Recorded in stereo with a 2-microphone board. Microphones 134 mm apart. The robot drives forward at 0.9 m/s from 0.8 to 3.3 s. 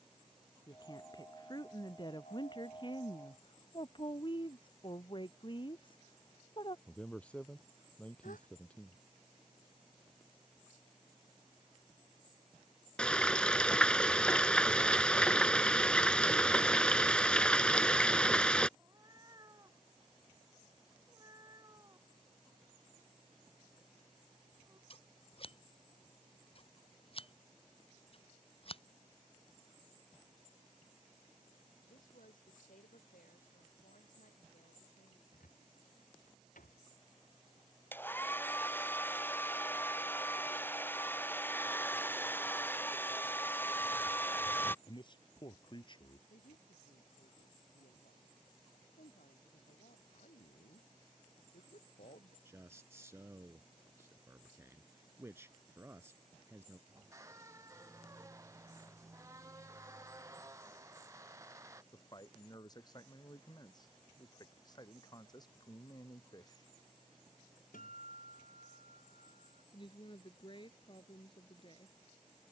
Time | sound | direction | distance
0.7 | a woman speaking | 30° left (ahead or behind) | ?
6.9 | a man speaking | 10° left (ahead or behind) | ?
8.2 | a gasp | 85° left | ?
13.0 | frying | 10° left (ahead or behind) | ?
18.8 | a cat meowing | 30° right (ahead or behind) | ?
24.9 | scissors | 45° left (ahead or behind) | ?
31.9 | a woman speaking | 80° left | ?
35.3 | a cupboard door | 80° left | ?
37.9 | a hair dryer | 15° left (ahead or behind) | ?
44.9 | a man speaking | 35° left (ahead or behind) | ?
46.3 | a woman speaking | 80° left | ?
50.1 | a man speaking | 70° left (ahead or behind) | ?
52.5 | a man speaking | 20° right (ahead or behind) | ?
56.9 | a squeak | 25° right (ahead or behind) | ?
61.9 | a man speaking | 30° left (ahead or behind) | ?
67.7 | a guitar | 90° left | ?
69.7 | a woman speaking | 40° left (ahead or behind) | ?